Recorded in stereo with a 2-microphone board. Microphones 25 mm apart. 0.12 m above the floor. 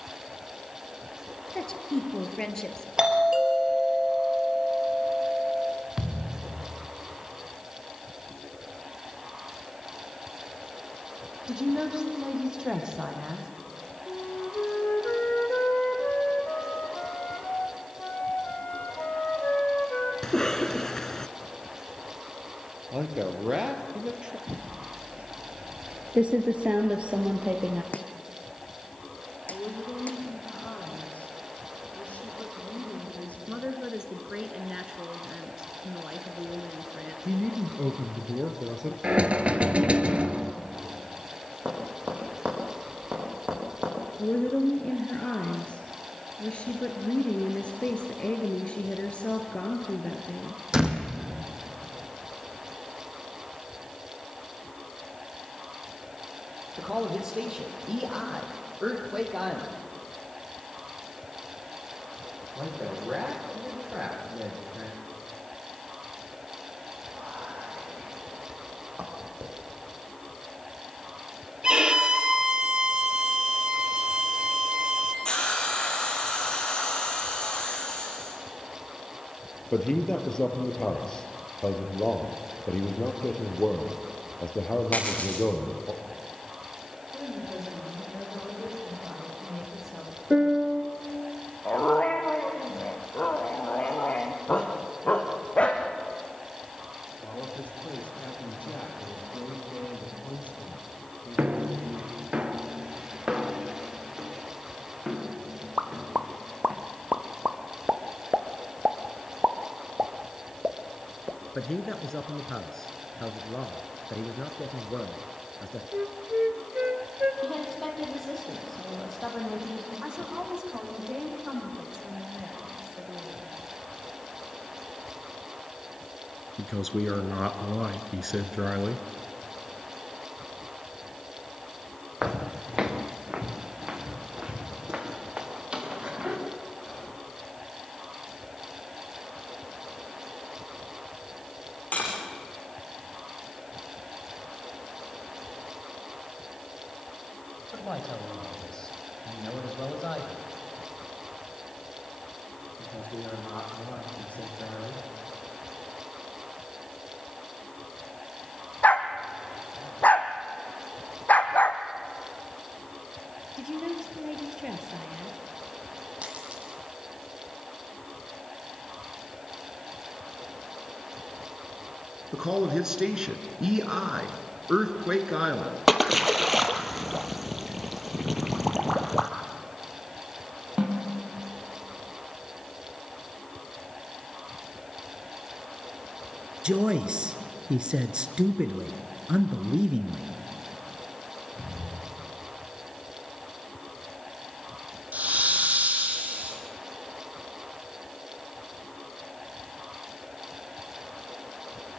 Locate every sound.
1.5 s a woman speaking: 20° left (ahead or behind), 2.5 m
3.0 s a doorbell: 30° right (ahead or behind), 3.5 m
6.0 s a thud: 15° right (ahead or behind), 3 m
11.5 s a woman speaking: 25° right (ahead or behind), 4 m
14.1 s a flute: 70° left (ahead or behind), 2.5 m
20.2 s a cough: 20° left (ahead or behind), 1.2 m
22.9 s a man speaking: 35° right (ahead or behind), 2.5 m
24.5 s typing on a keyboard: 55° right (ahead or behind), 1.8 m
27.9 s chopping: 70° left (ahead or behind), 1.4 m
29.5 s a woman speaking: 75° left (ahead or behind), 4.5 m
33.5 s a woman speaking: 30° right (ahead or behind), 1.8 m
37.2 s a man speaking: 15° right (ahead or behind), 1.5 m
39.0 s knocking: 50° right (ahead or behind), 1.2 m
41.6 s tapping: 80° right, 5.5 m
44.2 s a woman speaking: 50° left (ahead or behind), 1.9 m
50.7 s a door slam: 30° right (ahead or behind), 4 m
56.8 s a man speaking: 20° right (ahead or behind), 3.5 m
62.5 s a man speaking: 20° right (ahead or behind), 5.5 m
67.1 s whispering: 60° right (ahead or behind), 5 m
71.6 s a violin: 35° right (ahead or behind), 2.5 m
75.2 s a hiss: 30° left (ahead or behind), 4 m
79.7 s a man speaking: 30° left (ahead or behind), 2.5 m
84.9 s a dropped coin: 65° left (ahead or behind), 9.5 m
87.1 s a woman speaking: 10° right (ahead or behind), 8.5 m
90.3 s a piano: 35° right (ahead or behind), 1.6 m
91.7 s a dog barking: 45° left (ahead or behind), 3.5 m
97.2 s a man speaking: 65° left (ahead or behind), 5.5 m
101.4 s footsteps: 65° right (ahead or behind), 1.2 m; by 106.8 s 5° right (ahead or behind), 3.5 m
105.8 s a pop: 60° right (ahead or behind), 2.0 m
111.5 s a man speaking: 15° left (ahead or behind), 1.3 m
115.9 s a flute: 50° right (ahead or behind), 1.5 m
117.4 s a woman speaking: centre (ahead or behind), 5 m
120.0 s a woman speaking: 35° right (ahead or behind), 8 m
126.6 s a man speaking: 10° right (ahead or behind), 1.4 m
132.2 s footsteps: 25° right (ahead or behind), 2.5 m; by 136.4 s 40° right (ahead or behind), 5 m
136.8 s whispering: 15° left (ahead or behind), 2.5 m
141.9 s tapping: 75° left (ahead or behind), 8.5 m
147.7 s a man speaking: 25° left (ahead or behind), 4.5 m
152.8 s a man speaking: 70° left (ahead or behind), 5 m
158.8 s a dog barking: 80° left, 1.6 m
163.6 s a woman speaking: 15° right (ahead or behind), 2 m
166.2 s a dropped coin: 50° right (ahead or behind), 2 m
172.3 s a man speaking: 25° right (ahead or behind), 1.8 m
175.9 s a splash: 10° right (ahead or behind), 1.4 m
180.8 s a snare drum: 45° right (ahead or behind), 4 m
186.6 s a man speaking: 40° right (ahead or behind), 1.5 m
191.6 s a thud: 5° right (ahead or behind), 7.5 m
195.1 s a hiss: 75° right (ahead or behind), 2 m